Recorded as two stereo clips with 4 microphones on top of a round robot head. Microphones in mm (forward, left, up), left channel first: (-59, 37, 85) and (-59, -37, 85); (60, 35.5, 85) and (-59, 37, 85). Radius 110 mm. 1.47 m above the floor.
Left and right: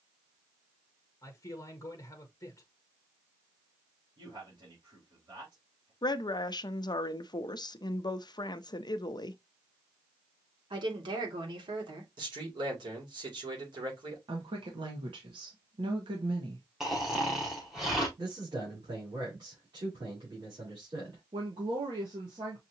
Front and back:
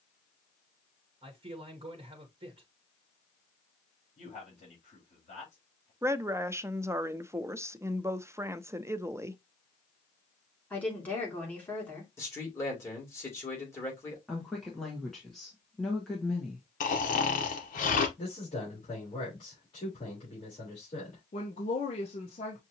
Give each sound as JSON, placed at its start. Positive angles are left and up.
{"t": 1.2, "sound": "a man speaking", "azimuth_deg": 135, "distance_m": 0.9}
{"t": 4.2, "sound": "a man speaking", "azimuth_deg": -35, "distance_m": 3.0}
{"t": 6.0, "sound": "a woman speaking", "azimuth_deg": 110, "distance_m": 0.7}
{"t": 10.7, "sound": "a woman speaking", "azimuth_deg": -80, "distance_m": 1.9}
{"t": 12.2, "sound": "a man speaking", "azimuth_deg": -70, "distance_m": 2.5}
{"t": 14.3, "sound": "a woman speaking", "azimuth_deg": -90, "distance_m": 1.2}
{"t": 16.8, "sound": "snoring", "azimuth_deg": -5, "distance_m": 0.8}
{"t": 18.2, "sound": "a man speaking", "azimuth_deg": -50, "distance_m": 3.5}
{"t": 21.3, "sound": "a woman speaking", "azimuth_deg": -50, "distance_m": 0.8}